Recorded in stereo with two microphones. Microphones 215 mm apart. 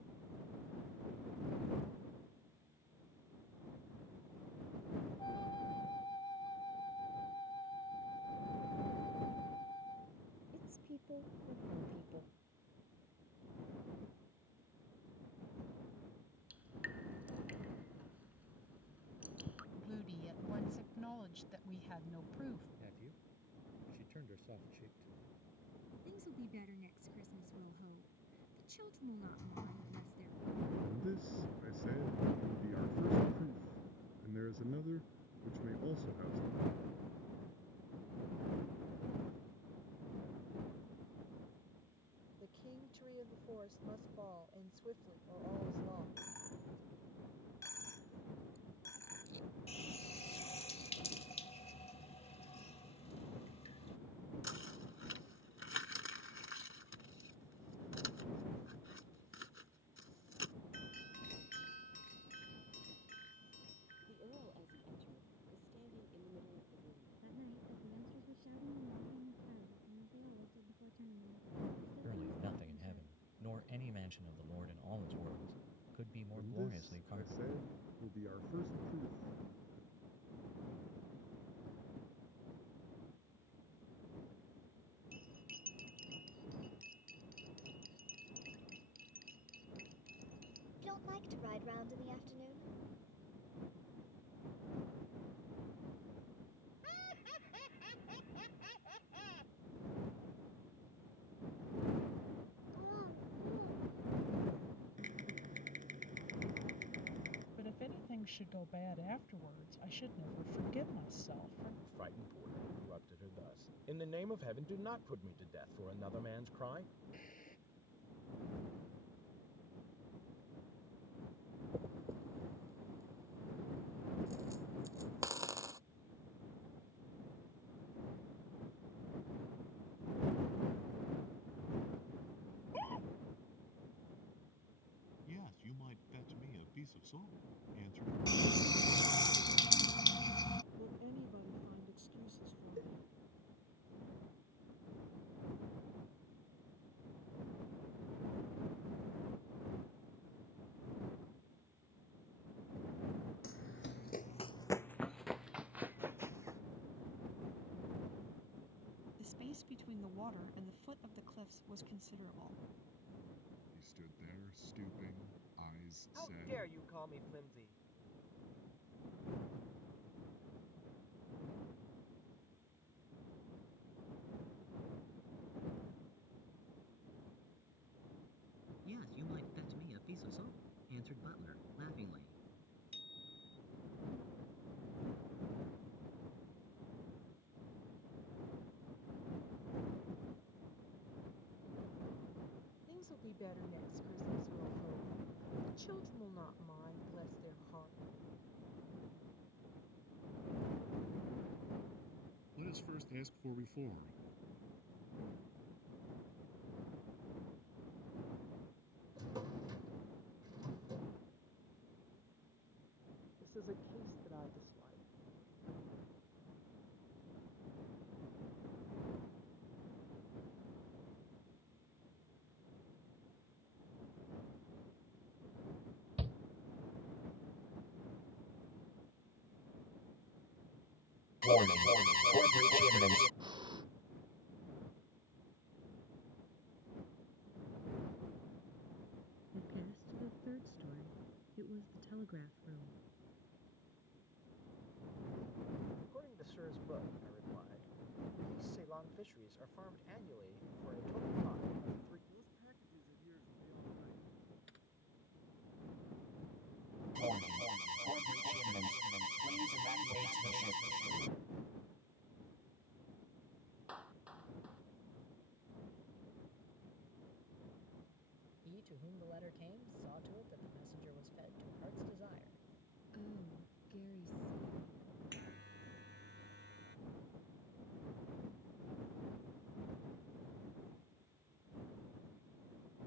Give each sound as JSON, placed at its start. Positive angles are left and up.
{"t": 5.2, "sound": "a flute", "side_deg": 20}
{"t": 10.5, "sound": "a woman speaking", "side_deg": -45}
{"t": 16.5, "sound": "dripping", "side_deg": -5}
{"t": 19.8, "sound": "a woman speaking", "side_deg": 0}
{"t": 22.8, "sound": "a man speaking", "side_deg": -40}
{"t": 26.1, "sound": "a woman speaking", "side_deg": -50}
{"t": 29.4, "sound": "a drawer", "side_deg": 15}
{"t": 30.8, "sound": "a man speaking", "side_deg": -65}
{"t": 42.4, "sound": "a woman speaking", "side_deg": -25}
{"t": 46.2, "sound": "a dropped coin", "side_deg": 15}
{"t": 49.7, "sound": "a running tap", "side_deg": 25}
{"t": 54.4, "sound": "knocking", "side_deg": 75}
{"t": 60.7, "sound": "a doorbell", "side_deg": 40}
{"t": 64.1, "sound": "a woman speaking", "side_deg": -30}
{"t": 67.2, "sound": "a woman speaking", "side_deg": -80}
{"t": 72.0, "sound": "a man speaking", "side_deg": -35}
{"t": 76.4, "sound": "a man speaking", "side_deg": -55}
{"t": 85.1, "sound": "cutlery clinking", "side_deg": -45}
{"t": 90.8, "sound": "a woman speaking", "side_deg": -35}
{"t": 96.8, "sound": "laughter", "side_deg": 40}
{"t": 102.7, "sound": "a child speaking", "side_deg": -85}
{"t": 105.0, "sound": "typing on a keyboard", "side_deg": -35}
{"t": 107.6, "sound": "a woman speaking", "side_deg": 40}
{"t": 111.8, "sound": "a man speaking", "side_deg": -20}
{"t": 117.1, "sound": "a drawer", "side_deg": 40}
{"t": 121.7, "sound": "a dropped coin", "side_deg": -15}
{"t": 132.5, "sound": "a scream", "side_deg": 10}
{"t": 135.3, "sound": "a man speaking", "side_deg": 35}
{"t": 138.3, "sound": "a running tap", "side_deg": 20}
{"t": 140.8, "sound": "a woman speaking", "side_deg": -80}
{"t": 142.8, "sound": "a cowbell", "side_deg": -60}
{"t": 153.4, "sound": "running footsteps", "side_deg": 80}
{"t": 159.2, "sound": "a woman speaking", "side_deg": -30}
{"t": 163.7, "sound": "a man speaking", "side_deg": -50}
{"t": 166.2, "sound": "a man speaking", "side_deg": 10}
{"t": 178.8, "sound": "a man speaking", "side_deg": -60}
{"t": 182.9, "sound": "a bicycle bell", "side_deg": -25}
{"t": 192.9, "sound": "a woman speaking", "side_deg": 20}
{"t": 202.6, "sound": "a man speaking", "side_deg": -45}
{"t": 209.2, "sound": "a drawer", "side_deg": -20}
{"t": 213.4, "sound": "a woman speaking", "side_deg": -10}
{"t": 226.2, "sound": "a shout", "side_deg": -25}
{"t": 231.4, "sound": "an alarm", "side_deg": 40}
{"t": 233.4, "sound": "breathing", "side_deg": -20}
{"t": 239.5, "sound": "a woman speaking", "side_deg": -60}
{"t": 246.0, "sound": "a man speaking", "side_deg": 0}
{"t": 252.3, "sound": "a man speaking", "side_deg": -80}
{"t": 254.7, "sound": "typing on a keyboard", "side_deg": -60}
{"t": 257.1, "sound": "an alarm", "side_deg": -35}
{"t": 263.9, "sound": "a clap", "side_deg": -5}
{"t": 268.6, "sound": "a man speaking", "side_deg": -40}
{"t": 273.1, "sound": "a woman speaking", "side_deg": 45}
{"t": 275.3, "sound": "a buzzer", "side_deg": -50}